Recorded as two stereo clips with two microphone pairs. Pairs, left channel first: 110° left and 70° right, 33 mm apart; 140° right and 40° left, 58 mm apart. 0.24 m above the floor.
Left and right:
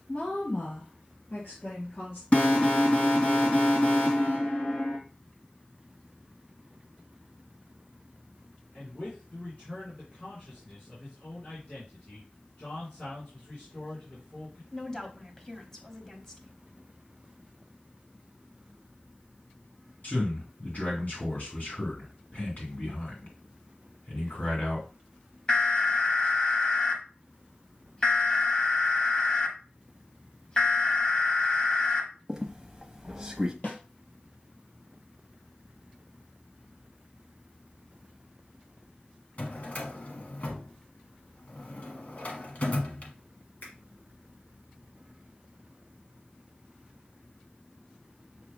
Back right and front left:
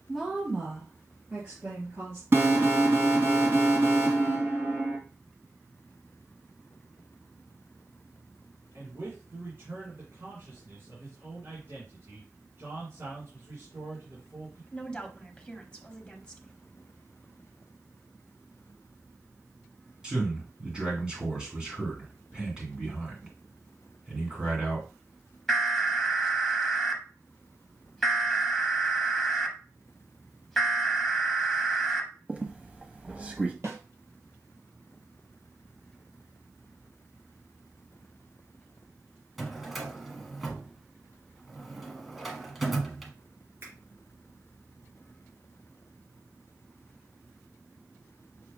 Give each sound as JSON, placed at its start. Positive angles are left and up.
{"t": 0.1, "sound": "a woman speaking", "azimuth_deg": 130, "distance_m": 1.1}
{"t": 2.3, "sound": "an alarm", "azimuth_deg": 75, "distance_m": 3.0}
{"t": 8.7, "sound": "a man speaking", "azimuth_deg": 75, "distance_m": 2.5}
{"t": 14.7, "sound": "a woman speaking", "azimuth_deg": 165, "distance_m": 1.1}
{"t": 20.0, "sound": "a man speaking", "azimuth_deg": 115, "distance_m": 2.5}
{"t": 25.5, "sound": "an alarm", "azimuth_deg": 140, "distance_m": 0.9}
{"t": 32.3, "sound": "a squeak", "azimuth_deg": 0, "distance_m": 0.9}
{"t": 33.6, "sound": "a snare drum", "azimuth_deg": 75, "distance_m": 1.7}
{"t": 39.4, "sound": "a drawer", "azimuth_deg": 130, "distance_m": 1.2}
{"t": 43.6, "sound": "a finger snap", "azimuth_deg": 80, "distance_m": 3.5}